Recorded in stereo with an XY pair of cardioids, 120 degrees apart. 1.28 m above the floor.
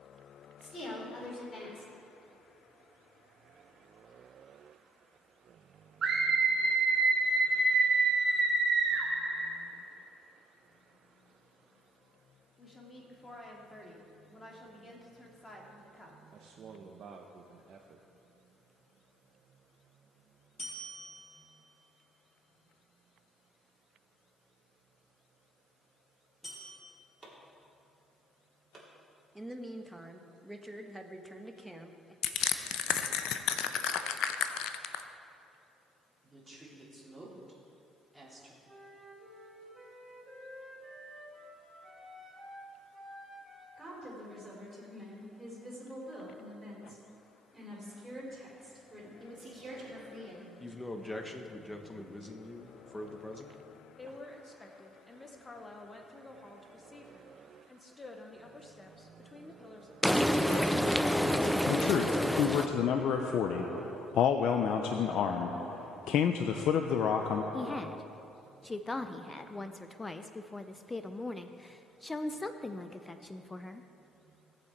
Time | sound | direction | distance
0.6 | a woman speaking | 30° left | 4.5 m
6.0 | a scream | 40° right | 1.2 m
12.6 | a woman speaking | 15° left | 2.5 m
16.3 | a man speaking | 50° right | 0.8 m
20.6 | a bell | 10° left | 4.5 m
27.2 | chopping | 30° right | 3.5 m
29.4 | a woman speaking | 10° right | 1.1 m
32.2 | crushing | 60° left | 0.7 m
36.2 | a woman speaking | 20° right | 3 m
38.6 | a flute | 20° right | 1.9 m
43.8 | a woman speaking | 20° right | 4 m
49.2 | a woman speaking | 40° right | 3 m
50.6 | a man speaking | 15° left | 1.0 m
54.0 | a woman speaking | 20° left | 1.0 m
60.0 | frying | straight ahead | 0.5 m
61.7 | a man speaking | 60° left | 0.6 m
67.5 | a woman speaking | 15° left | 0.6 m